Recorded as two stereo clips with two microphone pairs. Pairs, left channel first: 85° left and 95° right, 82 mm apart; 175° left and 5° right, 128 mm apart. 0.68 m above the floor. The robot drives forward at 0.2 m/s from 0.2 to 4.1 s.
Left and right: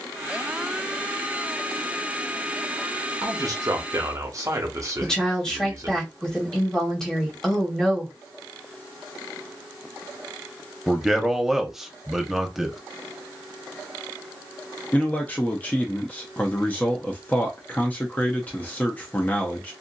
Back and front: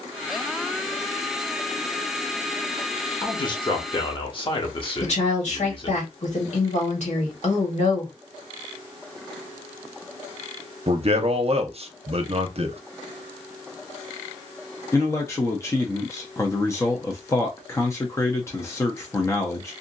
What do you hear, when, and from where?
3.2 s a man speaking: 130° right, 1.0 m; by 6.0 s 140° right, 1.1 m
5.0 s a woman speaking: 165° left, 1.7 m
10.9 s a man speaking: 10° right, 0.7 m
14.9 s a man speaking: 130° left, 0.7 m